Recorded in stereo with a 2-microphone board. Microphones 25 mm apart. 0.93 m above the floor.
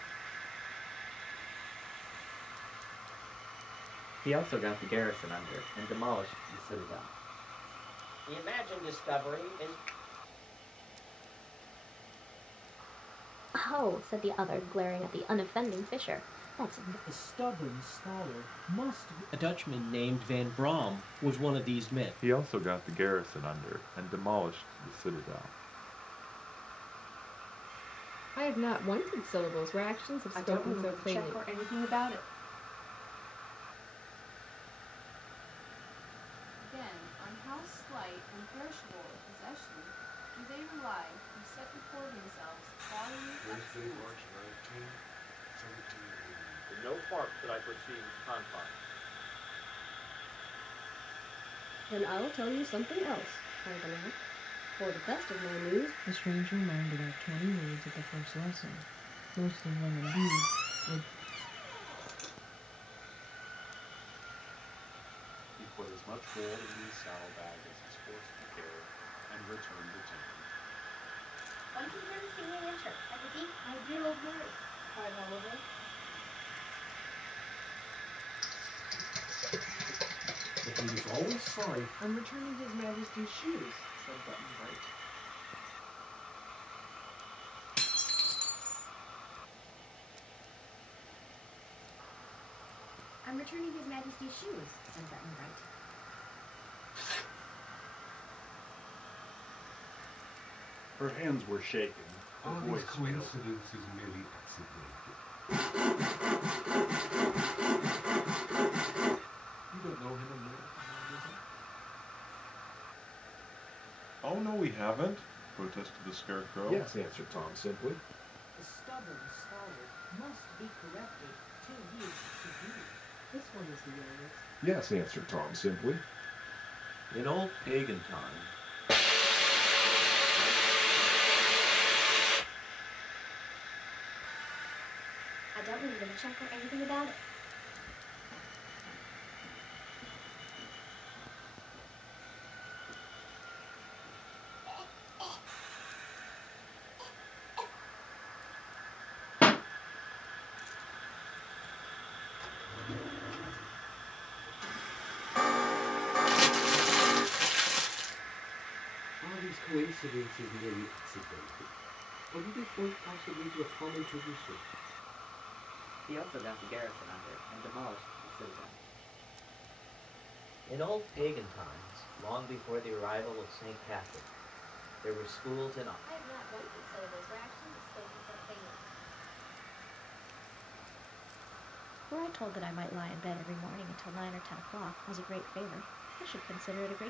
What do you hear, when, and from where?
4.2 s a man speaking: 50° left (ahead or behind), 0.9 m; by 7.1 s 20° left (ahead or behind), 2 m
8.3 s a man speaking: 40° left (ahead or behind), 2.0 m
9.9 s a finger snap: 75° left (ahead or behind), 0.6 m
13.5 s a woman speaking: 40° right (ahead or behind), 0.7 m
17.1 s a man speaking: 25° right (ahead or behind), 3 m
19.3 s a man speaking: 15° right (ahead or behind), 0.8 m
22.2 s a man speaking: 40° right (ahead or behind), 0.5 m
28.4 s a woman speaking: 60° left (ahead or behind), 0.8 m
30.4 s a woman speaking: 15° right (ahead or behind), 1.6 m
36.6 s a woman speaking: 30° right (ahead or behind), 2.5 m
43.4 s a man speaking: 15° right (ahead or behind), 4 m
46.7 s a man speaking: 15° right (ahead or behind), 2.5 m
51.9 s a woman speaking: 40° left (ahead or behind), 1.1 m
56.1 s a woman speaking: 45° left (ahead or behind), 0.8 m
60.0 s a squeak: 15° left (ahead or behind), 2.5 m
65.6 s a man speaking: 35° left (ahead or behind), 1.3 m
71.7 s a woman speaking: 5° right (ahead or behind), 4.5 m
73.6 s a woman speaking: 5° right (ahead or behind), 3 m
78.4 s typing on a keyboard: 35° right (ahead or behind), 1.3 m
80.7 s a man speaking: 30° left (ahead or behind), 2.5 m
82.0 s a woman speaking: 35° right (ahead or behind), 1.3 m
87.8 s dishes clattering: 40° left (ahead or behind), 0.8 m
93.2 s a woman speaking: 80° left, 2.0 m
97.0 s tearing paper: 40° left (ahead or behind), 1.9 m
101.0 s a man speaking: 30° left (ahead or behind), 1.4 m
102.4 s a man speaking: 75° left (ahead or behind), 1.9 m
105.5 s sawing: 40° right (ahead or behind), 0.5 m
109.7 s a man speaking: 5° left (ahead or behind), 1.7 m
114.2 s a man speaking: 15° right (ahead or behind), 1.1 m
116.7 s a man speaking: 60° left (ahead or behind), 0.9 m
118.6 s a man speaking: 60° left (ahead or behind), 1.6 m
123.3 s a woman speaking: 35° right (ahead or behind), 2.0 m
124.6 s a man speaking: 15° left (ahead or behind), 0.7 m
127.1 s a man speaking: 25° right (ahead or behind), 1.0 m
128.9 s a hiss: centre (ahead or behind), 2 m
135.6 s a woman speaking: centre (ahead or behind), 3 m
137.8 s footsteps: 45° left (ahead or behind), 1.6 m; by 144.2 s 10° right (ahead or behind), 4 m
144.7 s a cough: 30° right (ahead or behind), 3 m
149.4 s a pop: 70° left (ahead or behind), 0.6 m
152.4 s a drawer: 35° right (ahead or behind), 2.5 m
154.6 s a chime: 10° right (ahead or behind), 3 m
156.2 s crumpling: 5° right (ahead or behind), 1.2 m
159.2 s a man speaking: 35° right (ahead or behind), 2.5 m
166.1 s a man speaking: 45° right (ahead or behind), 1.9 m
170.7 s a man speaking: 20° left (ahead or behind), 2 m
176.1 s a woman speaking: centre (ahead or behind), 3.5 m
182.1 s a woman speaking: 25° left (ahead or behind), 0.6 m